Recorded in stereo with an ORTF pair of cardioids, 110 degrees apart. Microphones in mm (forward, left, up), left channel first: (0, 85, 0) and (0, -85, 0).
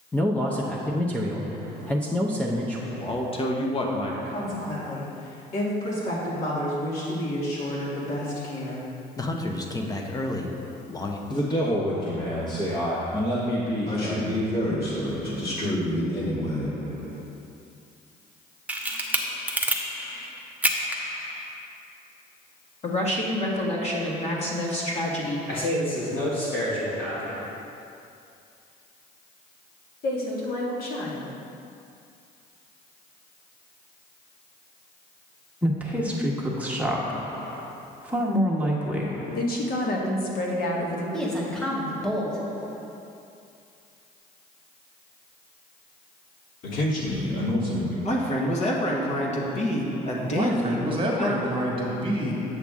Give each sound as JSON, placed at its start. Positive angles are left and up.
{"t": 0.1, "sound": "a man speaking", "azimuth_deg": 5, "distance_m": 0.7}
{"t": 2.9, "sound": "a man speaking", "azimuth_deg": 35, "distance_m": 1.2}
{"t": 4.2, "sound": "a woman speaking", "azimuth_deg": 65, "distance_m": 2.5}
{"t": 9.2, "sound": "a man speaking", "azimuth_deg": 20, "distance_m": 0.9}
{"t": 11.3, "sound": "a man speaking", "azimuth_deg": 25, "distance_m": 1.3}
{"t": 13.9, "sound": "a man speaking", "azimuth_deg": 65, "distance_m": 2.5}
{"t": 18.7, "sound": "a camera shutter", "azimuth_deg": -10, "distance_m": 0.8}
{"t": 22.8, "sound": "a woman speaking", "azimuth_deg": 40, "distance_m": 1.8}
{"t": 25.5, "sound": "a man speaking", "azimuth_deg": 65, "distance_m": 1.9}
{"t": 30.0, "sound": "a woman speaking", "azimuth_deg": 60, "distance_m": 1.8}
{"t": 35.6, "sound": "a woman speaking", "azimuth_deg": -10, "distance_m": 1.4}
{"t": 39.4, "sound": "a woman speaking", "azimuth_deg": 60, "distance_m": 1.4}
{"t": 41.1, "sound": "a woman speaking", "azimuth_deg": 5, "distance_m": 1.8}
{"t": 46.6, "sound": "a man speaking", "azimuth_deg": 55, "distance_m": 3.0}
{"t": 48.0, "sound": "a man speaking", "azimuth_deg": 40, "distance_m": 1.4}
{"t": 50.4, "sound": "a man speaking", "azimuth_deg": -30, "distance_m": 1.7}